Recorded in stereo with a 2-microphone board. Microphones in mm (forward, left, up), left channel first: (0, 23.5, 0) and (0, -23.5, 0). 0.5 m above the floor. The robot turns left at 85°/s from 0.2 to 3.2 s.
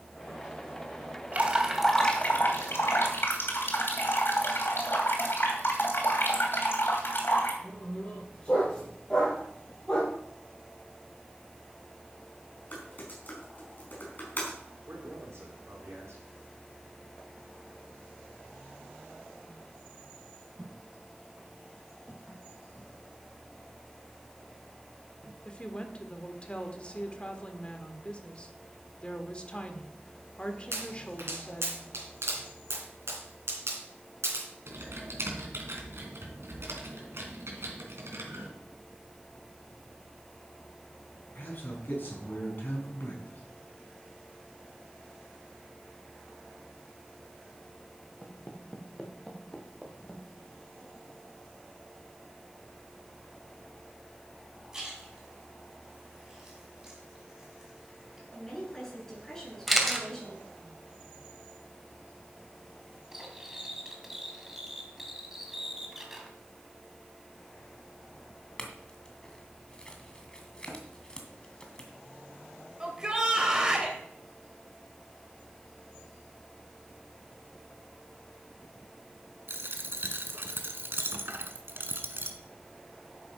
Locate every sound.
1.3 s dripping: 135° right, 2.5 m; by 7.5 s 65° left, 2.5 m
7.6 s a dog barking: 25° left (ahead or behind), 5 m
12.7 s typing on a keyboard: 45° left (ahead or behind), 4.5 m
14.9 s a man speaking: 75° right (ahead or behind), 5.5 m
20.6 s footsteps: 30° right (ahead or behind), 3.5 m; by 25.4 s 5° right (ahead or behind), 5.5 m
25.4 s a woman speaking: 25° left (ahead or behind), 1.5 m
30.7 s a pop: 80° right, 4 m
34.7 s typing on a keyboard: 75° right (ahead or behind), 3 m
41.4 s a man speaking: 45° left (ahead or behind), 5.5 m
48.2 s footsteps: 25° left (ahead or behind), 2.5 m; by 50.2 s 5° left (ahead or behind), 3.5 m
54.7 s a splash: 15° right (ahead or behind), 5 m
58.3 s a woman speaking: 15° left (ahead or behind), 7.5 m
59.7 s a camera shutter: centre (ahead or behind), 2 m
63.1 s cutlery clinking: 10° right (ahead or behind), 1.9 m
68.6 s a clink: 20° left (ahead or behind), 2 m
72.8 s a shout: 15° right (ahead or behind), 3 m
79.5 s a dropped coin: 60° right (ahead or behind), 1.3 m